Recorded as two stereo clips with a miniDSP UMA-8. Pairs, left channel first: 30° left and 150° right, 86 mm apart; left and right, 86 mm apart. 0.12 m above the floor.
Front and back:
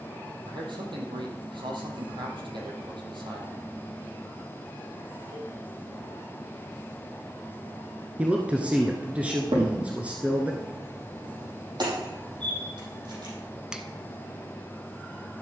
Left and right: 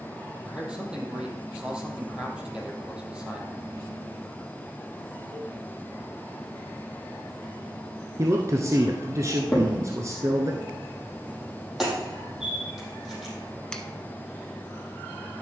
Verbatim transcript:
I heard something where you saw something crouched together close to the side. He looked to see if the dish of beans was still there.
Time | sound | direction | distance
0.5 | a man speaking | 170° right | 4 m
5.3 | a cowbell | 160° right | 4.5 m
8.2 | a man speaking | 85° right | 1.6 m
9.5 | a crack | 175° right | 5 m
13.7 | a finger snap | 145° left | 1.0 m